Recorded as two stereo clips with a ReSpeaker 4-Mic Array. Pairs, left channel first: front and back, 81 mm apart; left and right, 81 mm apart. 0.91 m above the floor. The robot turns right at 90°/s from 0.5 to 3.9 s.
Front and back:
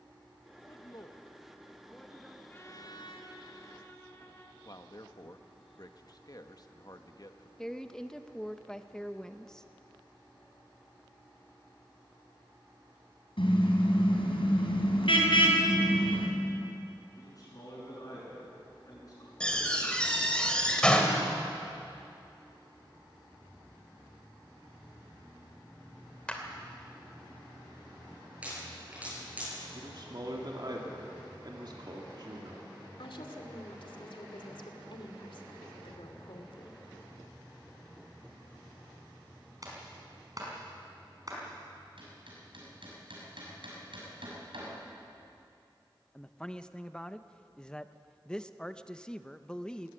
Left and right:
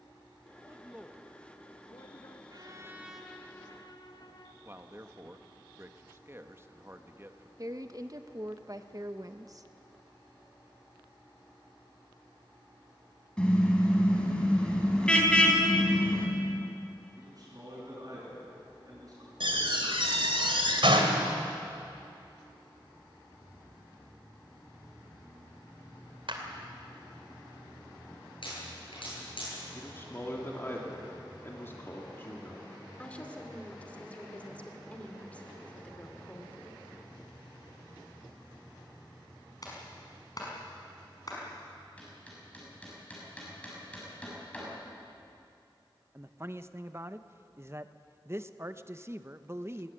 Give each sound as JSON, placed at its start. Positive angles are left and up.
{"t": 0.7, "sound": "a man speaking", "azimuth_deg": -45, "distance_m": 1.1}
{"t": 2.5, "sound": "a trumpet", "azimuth_deg": -65, "distance_m": 3.0}
{"t": 4.6, "sound": "a man speaking", "azimuth_deg": -35, "distance_m": 1.1}
{"t": 7.6, "sound": "a woman speaking", "azimuth_deg": -80, "distance_m": 0.9}
{"t": 13.4, "sound": "a car horn", "azimuth_deg": 10, "distance_m": 3.5}
{"t": 17.2, "sound": "a man speaking", "azimuth_deg": -45, "distance_m": 8.0}
{"t": 19.4, "sound": "a door slam", "azimuth_deg": -80, "distance_m": 2.5}
{"t": 26.3, "sound": "a clap", "azimuth_deg": -75, "distance_m": 2.5}
{"t": 28.4, "sound": "a pop", "azimuth_deg": 105, "distance_m": 9.5}
{"t": 29.8, "sound": "a man speaking", "azimuth_deg": 150, "distance_m": 2.5}
{"t": 33.0, "sound": "a woman speaking", "azimuth_deg": 15, "distance_m": 2.5}
{"t": 39.6, "sound": "a clap", "azimuth_deg": 135, "distance_m": 5.5}
{"t": 42.0, "sound": "hammering", "azimuth_deg": 165, "distance_m": 6.5}
{"t": 46.1, "sound": "a man speaking", "azimuth_deg": -70, "distance_m": 0.7}